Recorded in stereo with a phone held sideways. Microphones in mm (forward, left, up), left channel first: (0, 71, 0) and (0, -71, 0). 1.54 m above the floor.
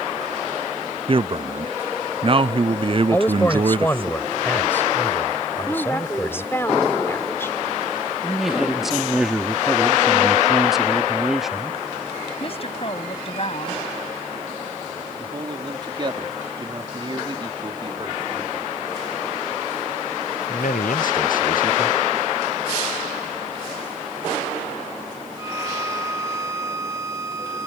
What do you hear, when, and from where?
1.1 s a man speaking: 40° right (ahead or behind)
3.1 s a man speaking: 15° left (ahead or behind)
5.7 s a woman speaking: 15° left (ahead or behind)
8.2 s a man speaking: centre (ahead or behind)
12.4 s a woman speaking: 45° left (ahead or behind)
15.2 s a man speaking: 35° right (ahead or behind)
20.5 s a man speaking: 75° left (ahead or behind)
25.4 s a violin: 20° right (ahead or behind)